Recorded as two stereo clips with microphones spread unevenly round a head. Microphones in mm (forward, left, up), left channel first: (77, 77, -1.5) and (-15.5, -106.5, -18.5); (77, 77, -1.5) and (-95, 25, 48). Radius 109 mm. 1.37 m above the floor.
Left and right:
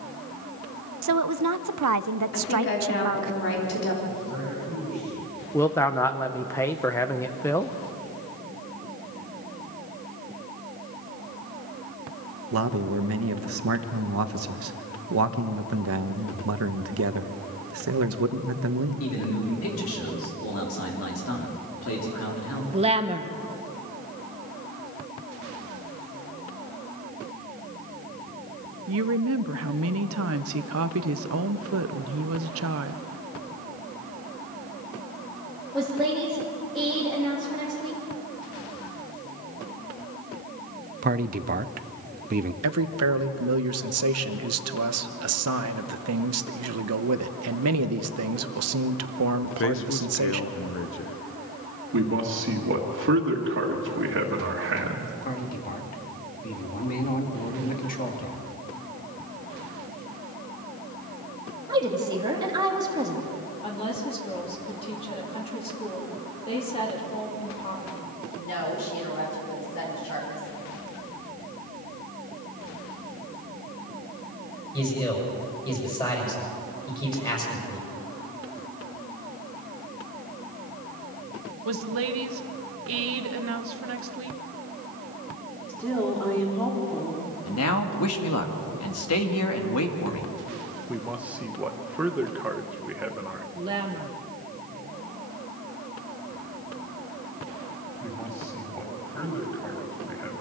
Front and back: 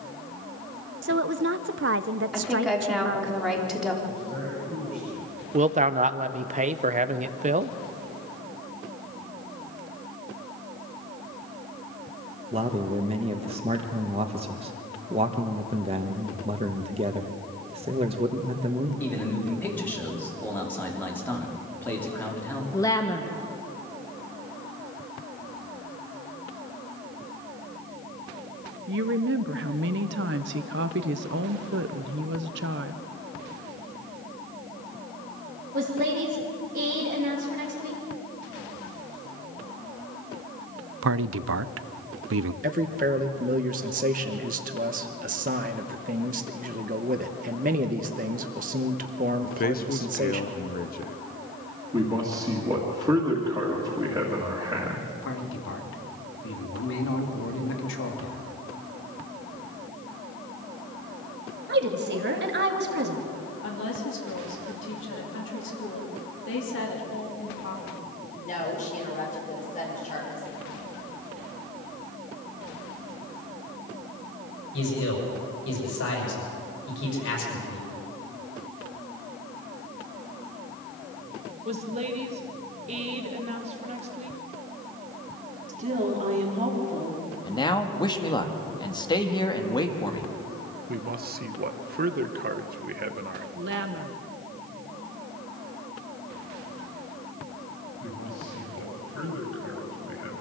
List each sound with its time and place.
1.0 s a woman speaking: 125° right, 0.6 m
2.3 s a woman speaking: 110° left, 3.5 m
4.0 s a man speaking: 80° left, 6.5 m
5.5 s a man speaking: 145° left, 0.8 m
12.5 s a man speaking: 100° right, 1.2 m
19.0 s a man speaking: 95° left, 3.5 m
22.7 s a woman speaking: 55° right, 1.4 m
28.9 s a woman speaking: 125° right, 0.9 m
35.7 s a woman speaking: 155° left, 3 m
41.0 s a man speaking: 170° right, 0.5 m
42.6 s a man speaking: 110° right, 0.9 m
49.4 s a man speaking: 40° left, 0.9 m
51.9 s a man speaking: 90° right, 1.9 m
55.2 s a man speaking: 15° left, 2.5 m
61.7 s a woman speaking: 170° left, 2.5 m
63.6 s a woman speaking: straight ahead, 3 m
68.3 s a woman speaking: 65° left, 6 m
74.7 s a man speaking: 10° right, 6.5 m
81.7 s a woman speaking: 100° right, 1.4 m
85.7 s a woman speaking: 145° left, 4 m
87.5 s a man speaking: 85° left, 1.9 m
90.9 s a man speaking: 160° left, 1.0 m
93.5 s a woman speaking: 175° left, 1.5 m
98.0 s a man speaking: 10° right, 6.5 m